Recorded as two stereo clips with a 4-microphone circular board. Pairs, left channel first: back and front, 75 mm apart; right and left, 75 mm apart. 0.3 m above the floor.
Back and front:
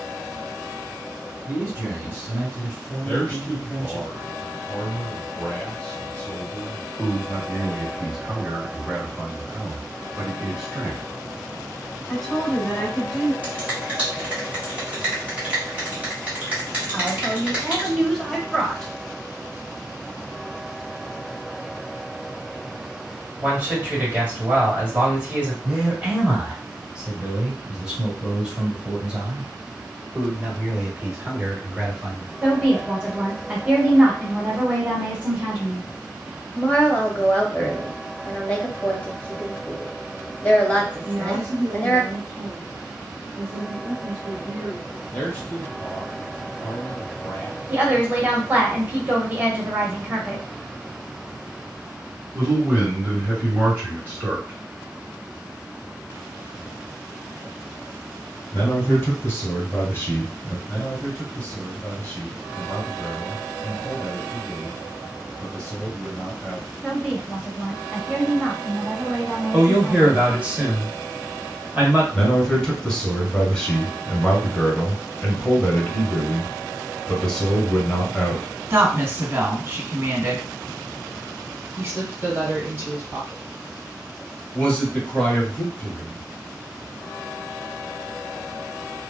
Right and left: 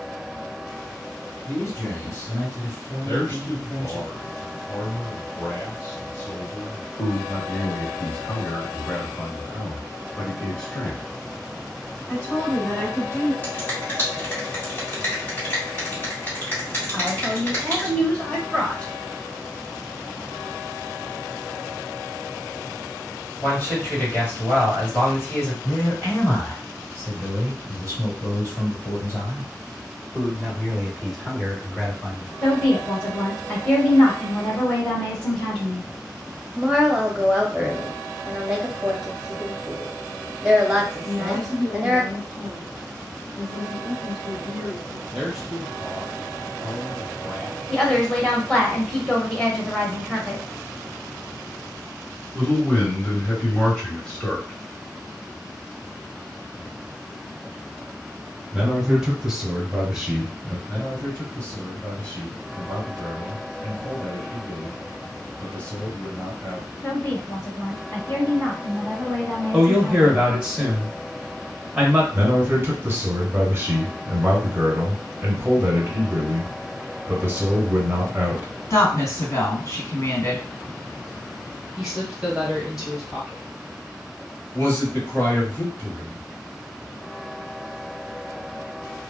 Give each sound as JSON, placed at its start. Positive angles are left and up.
{"t": 1.4, "sound": "a man speaking", "azimuth_deg": -60, "distance_m": 1.9}
{"t": 3.0, "sound": "a man speaking", "azimuth_deg": -120, "distance_m": 1.5}
{"t": 7.0, "sound": "a man speaking", "azimuth_deg": -65, "distance_m": 0.9}
{"t": 12.1, "sound": "a woman speaking", "azimuth_deg": -110, "distance_m": 1.7}
{"t": 13.4, "sound": "a finger snap", "azimuth_deg": -55, "distance_m": 1.5}
{"t": 16.9, "sound": "a woman speaking", "azimuth_deg": -125, "distance_m": 0.9}
{"t": 23.4, "sound": "a man speaking", "azimuth_deg": -50, "distance_m": 1.7}
{"t": 25.6, "sound": "a man speaking", "azimuth_deg": -70, "distance_m": 1.7}
{"t": 30.1, "sound": "a man speaking", "azimuth_deg": -5, "distance_m": 1.2}
{"t": 32.4, "sound": "a woman speaking", "azimuth_deg": -30, "distance_m": 1.0}
{"t": 36.5, "sound": "a woman speaking", "azimuth_deg": 160, "distance_m": 1.4}
{"t": 41.0, "sound": "a woman speaking", "azimuth_deg": -10, "distance_m": 1.1}
{"t": 45.1, "sound": "a man speaking", "azimuth_deg": 165, "distance_m": 1.4}
{"t": 47.7, "sound": "a woman speaking", "azimuth_deg": -20, "distance_m": 1.0}
{"t": 52.3, "sound": "a man speaking", "azimuth_deg": -25, "distance_m": 1.3}
{"t": 58.5, "sound": "a man speaking", "azimuth_deg": 165, "distance_m": 1.3}
{"t": 60.7, "sound": "a man speaking", "azimuth_deg": -140, "distance_m": 1.8}
{"t": 66.8, "sound": "a woman speaking", "azimuth_deg": -85, "distance_m": 1.6}
{"t": 69.5, "sound": "a man speaking", "azimuth_deg": 30, "distance_m": 1.0}
{"t": 72.1, "sound": "a man speaking", "azimuth_deg": 110, "distance_m": 1.0}
{"t": 78.7, "sound": "a woman speaking", "azimuth_deg": -55, "distance_m": 1.7}
{"t": 81.8, "sound": "a woman speaking", "azimuth_deg": 10, "distance_m": 1.6}
{"t": 84.5, "sound": "a man speaking", "azimuth_deg": -120, "distance_m": 1.2}